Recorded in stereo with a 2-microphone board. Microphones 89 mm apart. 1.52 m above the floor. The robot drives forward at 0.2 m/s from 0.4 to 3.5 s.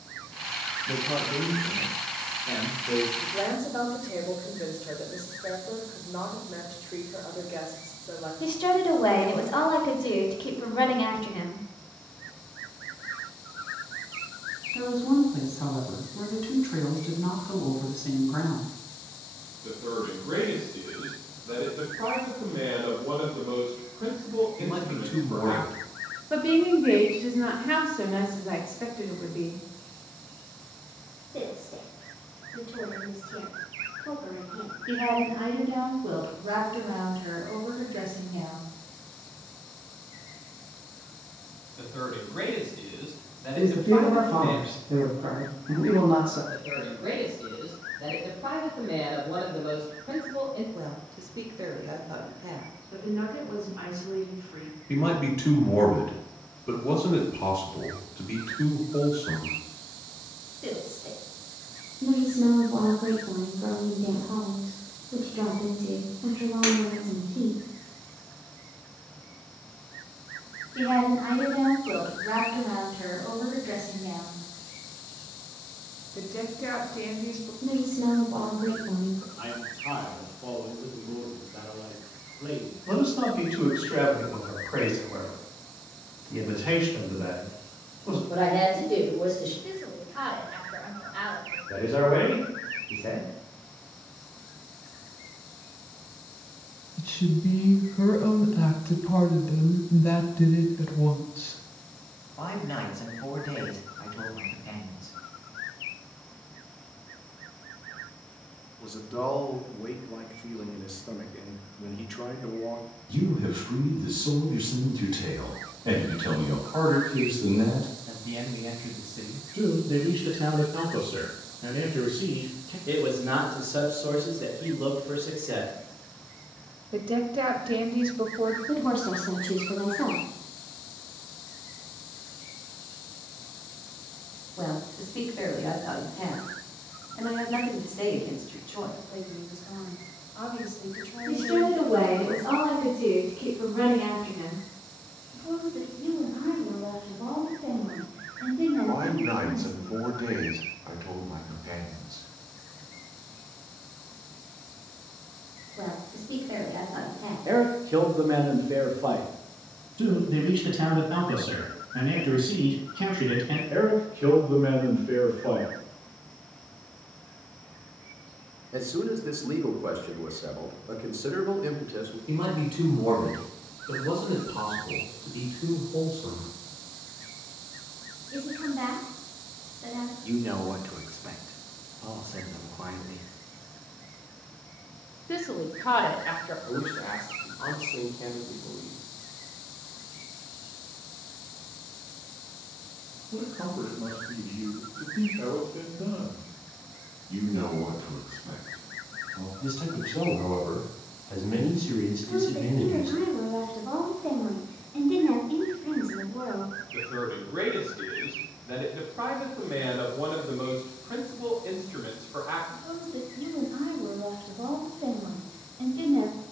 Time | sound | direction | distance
0.9 | a man speaking | 25° left (ahead or behind) | 0.7 m
3.2 | a woman speaking | 5° right (ahead or behind) | 1.6 m
8.4 | a woman speaking | 55° left (ahead or behind) | 0.6 m
14.7 | a woman speaking | 30° left (ahead or behind) | 1.5 m
19.6 | a man speaking | 45° right (ahead or behind) | 1.0 m
24.6 | a man speaking | 15° left (ahead or behind) | 1.4 m
26.3 | a woman speaking | 10° right (ahead or behind) | 1.3 m
31.3 | a woman speaking | 25° right (ahead or behind) | 1.3 m
34.9 | a woman speaking | 75° right (ahead or behind) | 1.6 m
41.8 | a man speaking | 20° left (ahead or behind) | 1.6 m
43.6 | a man speaking | 80° right | 0.9 m
46.5 | a man speaking | 55° right (ahead or behind) | 1.5 m
50.7 | a woman speaking | 45° right (ahead or behind) | 0.7 m
52.9 | a woman speaking | 30° right (ahead or behind) | 1.6 m
54.9 | a man speaking | 35° left (ahead or behind) | 1.7 m
60.6 | a woman speaking | 15° right (ahead or behind) | 1.4 m
62.0 | a woman speaking | 35° right (ahead or behind) | 0.8 m
66.6 | breaking glass | 10° right (ahead or behind) | 1.8 m
70.8 | a woman speaking | 25° right (ahead or behind) | 1.9 m
76.1 | a woman speaking | 35° left (ahead or behind) | 1.3 m
77.6 | a woman speaking | 50° right (ahead or behind) | 1.0 m
79.3 | a man speaking | 15° right (ahead or behind) | 1.0 m
82.9 | a man speaking | 15° right (ahead or behind) | 2 m
88.3 | a woman speaking | centre (ahead or behind) | 1.6 m
89.6 | a woman speaking | 10° right (ahead or behind) | 1.9 m
91.7 | a man speaking | 25° left (ahead or behind) | 0.8 m
97.0 | a woman speaking | 25° left (ahead or behind) | 0.6 m
102.4 | a man speaking | 40° left (ahead or behind) | 0.9 m
108.8 | a man speaking | 5° left (ahead or behind) | 0.7 m
113.1 | a man speaking | 60° right (ahead or behind) | 1.6 m
118.1 | a man speaking | 60° right (ahead or behind) | 0.6 m
119.5 | a man speaking | 80° right | 1.0 m
122.9 | a man speaking | 25° right (ahead or behind) | 1.0 m
126.9 | a woman speaking | 75° right (ahead or behind) | 0.5 m
128.7 | a woman speaking | 15° left (ahead or behind) | 0.6 m
134.6 | a woman speaking | 20° left (ahead or behind) | 1.4 m
139.1 | a woman speaking | 30° left (ahead or behind) | 1.1 m
141.3 | a woman speaking | 30° right (ahead or behind) | 1.2 m
145.3 | a woman speaking | 15° right (ahead or behind) | 1.9 m
148.9 | a man speaking | 45° right (ahead or behind) | 0.7 m
155.8 | a woman speaking | 40° right (ahead or behind) | 1.8 m
157.4 | a man speaking | 40° right (ahead or behind) | 0.6 m
160.0 | a man speaking | 65° right (ahead or behind) | 1.2 m
163.7 | a man speaking | 25° right (ahead or behind) | 1.3 m
168.7 | a man speaking | 30° right (ahead or behind) | 0.6 m
172.3 | a man speaking | 70° right (ahead or behind) | 1.7 m
178.3 | a woman speaking | 20° right (ahead or behind) | 1.1 m
180.2 | a man speaking | 25° right (ahead or behind) | 0.5 m
185.3 | a woman speaking | 35° left (ahead or behind) | 0.6 m
186.7 | a man speaking | 50° left (ahead or behind) | 0.5 m
193.3 | a man speaking | 30° right (ahead or behind) | 0.7 m
197.3 | a man speaking | 65° right (ahead or behind) | 1.3 m
199.6 | a man speaking | 25° left (ahead or behind) | 1.3 m
202.2 | a woman speaking | 5° left (ahead or behind) | 1.0 m
206.9 | a man speaking | 20° right (ahead or behind) | 1.3 m
212.7 | a woman speaking | 65° right (ahead or behind) | 0.7 m